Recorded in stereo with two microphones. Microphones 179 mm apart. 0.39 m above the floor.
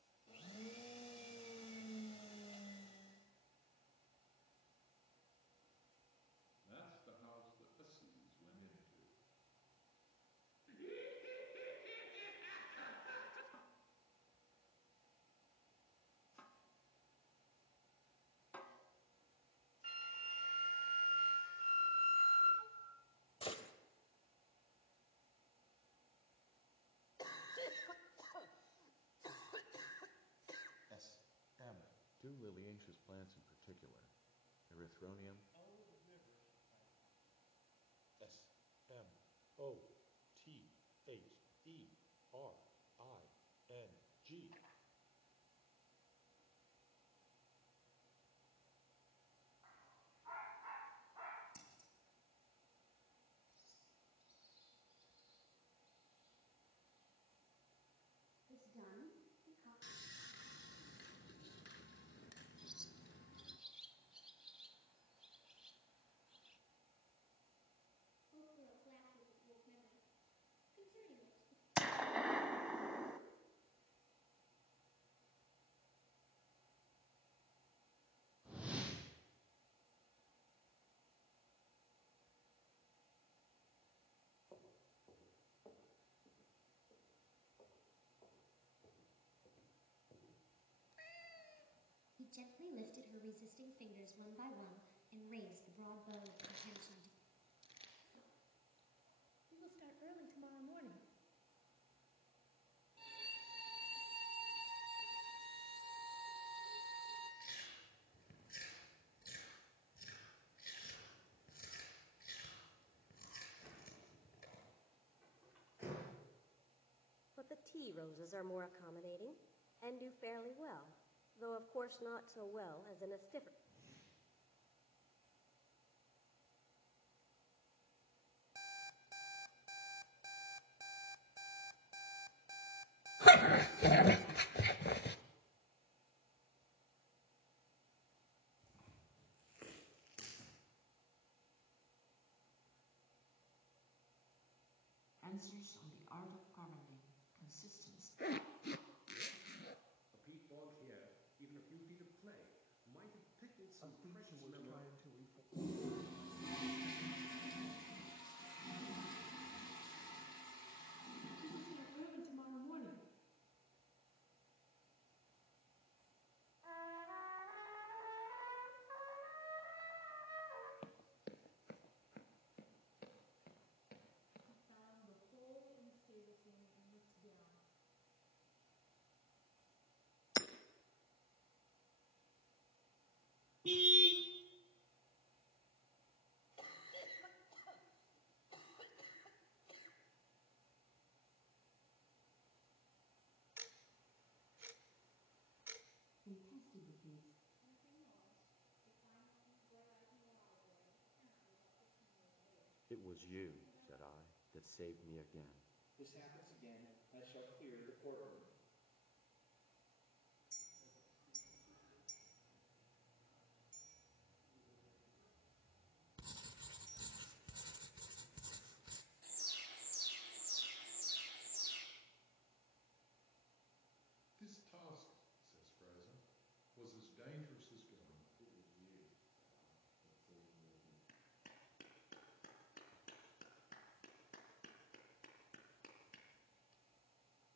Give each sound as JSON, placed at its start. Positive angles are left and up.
{"t": 0.3, "sound": "a blender", "side_deg": 35, "distance_m": 1.5}
{"t": 6.6, "sound": "a man speaking", "side_deg": 30, "distance_m": 7.5}
{"t": 10.7, "sound": "laughter", "side_deg": 75, "distance_m": 4.0}
{"t": 13.5, "sound": "a cupboard door", "side_deg": 10, "distance_m": 1.8}
{"t": 19.8, "sound": "a flute", "side_deg": 55, "distance_m": 1.7}
{"t": 23.4, "sound": "a gunshot", "side_deg": 30, "distance_m": 1.3}
{"t": 27.2, "sound": "a cough", "side_deg": 20, "distance_m": 1.5}
{"t": 30.9, "sound": "a man speaking", "side_deg": -25, "distance_m": 2.5}
{"t": 32.2, "sound": "a man speaking", "side_deg": 25, "distance_m": 1.1}
{"t": 35.5, "sound": "a man speaking", "side_deg": 50, "distance_m": 3.0}
{"t": 38.2, "sound": "a man speaking", "side_deg": -35, "distance_m": 1.3}
{"t": 44.5, "sound": "a clap", "side_deg": 45, "distance_m": 9.5}
{"t": 49.6, "sound": "a dog barking", "side_deg": -25, "distance_m": 7.5}
{"t": 51.5, "sound": "scissors", "side_deg": -50, "distance_m": 4.5}
{"t": 53.5, "sound": "a bird", "side_deg": -10, "distance_m": 9.0}
{"t": 58.5, "sound": "a woman speaking", "side_deg": -50, "distance_m": 3.5}
{"t": 59.8, "sound": "sawing", "side_deg": 80, "distance_m": 0.9}
{"t": 62.6, "sound": "a bird", "side_deg": -5, "distance_m": 0.8}
{"t": 68.3, "sound": "a woman speaking", "side_deg": 30, "distance_m": 6.0}
{"t": 71.8, "sound": "a gunshot", "side_deg": -5, "distance_m": 1.6}
{"t": 78.5, "sound": "a whoosh", "side_deg": -5, "distance_m": 3.0}
{"t": 84.5, "sound": "footsteps", "side_deg": 5, "distance_m": 7.5}
{"t": 90.7, "sound": "a cat meowing", "side_deg": 60, "distance_m": 1.7}
{"t": 92.2, "sound": "a woman speaking", "side_deg": -50, "distance_m": 3.0}
{"t": 96.1, "sound": "crushing", "side_deg": -30, "distance_m": 2.5}
{"t": 98.0, "sound": "a splash", "side_deg": -60, "distance_m": 4.0}
{"t": 99.5, "sound": "a woman speaking", "side_deg": -55, "distance_m": 1.7}
{"t": 103.0, "sound": "a violin", "side_deg": -30, "distance_m": 3.5}
{"t": 107.4, "sound": "chewing", "side_deg": 55, "distance_m": 6.0}
{"t": 113.6, "sound": "a sliding door", "side_deg": -5, "distance_m": 8.5}
{"t": 115.8, "sound": "a door slam", "side_deg": -15, "distance_m": 7.0}
{"t": 117.4, "sound": "a woman speaking", "side_deg": 15, "distance_m": 1.0}
{"t": 123.6, "sound": "a whoosh", "side_deg": -15, "distance_m": 5.0}
{"t": 128.6, "sound": "an alarm clock", "side_deg": -20, "distance_m": 0.9}
{"t": 133.2, "sound": "a dog barking", "side_deg": 70, "distance_m": 0.7}
{"t": 138.6, "sound": "tearing paper", "side_deg": 5, "distance_m": 9.0}
{"t": 145.2, "sound": "a woman speaking", "side_deg": 15, "distance_m": 4.0}
{"t": 148.2, "sound": "a zipper", "side_deg": 70, "distance_m": 0.9}
{"t": 150.1, "sound": "a man speaking", "side_deg": -15, "distance_m": 5.0}
{"t": 153.8, "sound": "a woman speaking", "side_deg": -15, "distance_m": 1.7}
{"t": 155.5, "sound": "a toilet flushing", "side_deg": 20, "distance_m": 5.5}
{"t": 161.4, "sound": "a woman speaking", "side_deg": 35, "distance_m": 4.5}
{"t": 166.6, "sound": "a trumpet", "side_deg": -20, "distance_m": 2.5}
{"t": 170.8, "sound": "running footsteps", "side_deg": 35, "distance_m": 0.8}
{"t": 174.5, "sound": "a woman speaking", "side_deg": 30, "distance_m": 5.5}
{"t": 180.4, "sound": "hammering", "side_deg": 20, "distance_m": 0.6}
{"t": 183.7, "sound": "a car horn", "side_deg": -45, "distance_m": 2.0}
{"t": 186.6, "sound": "a cough", "side_deg": 30, "distance_m": 2.5}
{"t": 193.6, "sound": "ticking", "side_deg": -10, "distance_m": 1.1}
{"t": 196.2, "sound": "a woman speaking", "side_deg": 15, "distance_m": 3.5}
{"t": 197.6, "sound": "a woman speaking", "side_deg": 45, "distance_m": 8.0}
{"t": 202.9, "sound": "a man speaking", "side_deg": 15, "distance_m": 0.8}
{"t": 206.0, "sound": "a man speaking", "side_deg": 50, "distance_m": 9.0}
{"t": 210.5, "sound": "a clink", "side_deg": -80, "distance_m": 3.0}
{"t": 216.2, "sound": "writing", "side_deg": -25, "distance_m": 1.3}
{"t": 219.2, "sound": "an alarm", "side_deg": -60, "distance_m": 3.0}
{"t": 224.4, "sound": "a man speaking", "side_deg": -5, "distance_m": 8.0}
{"t": 228.4, "sound": "a man speaking", "side_deg": -15, "distance_m": 9.0}
{"t": 231.1, "sound": "a clap", "side_deg": 50, "distance_m": 3.5}